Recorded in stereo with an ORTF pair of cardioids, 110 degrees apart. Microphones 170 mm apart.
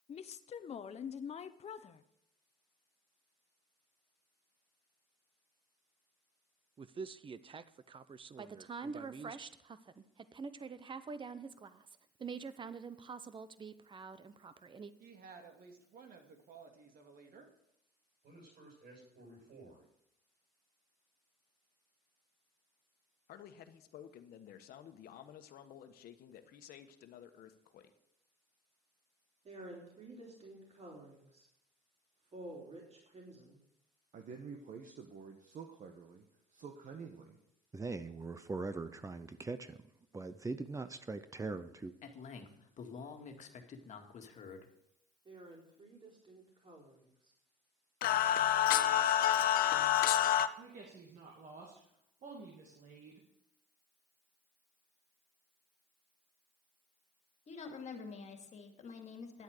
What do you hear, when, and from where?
0.1 s a woman speaking: 40° left, 0.9 m
6.8 s a man speaking: 30° right, 0.7 m
8.4 s a woman speaking: 30° right, 0.8 m
15.0 s a woman speaking: 65° right, 2.5 m
18.2 s a man speaking: 65° right, 7.5 m
23.3 s a man speaking: 70° left, 1.3 m
29.4 s a woman speaking: 40° right, 4.5 m
34.1 s a man speaking: 50° right, 1.3 m
37.7 s a man speaking: 20° right, 0.7 m
42.0 s a man speaking: 50° left, 2.0 m
45.2 s a woman speaking: 35° right, 4.5 m
48.0 s singing: 65° left, 0.7 m
50.6 s a woman speaking: 50° right, 2.5 m
57.5 s a woman speaking: 45° left, 2.5 m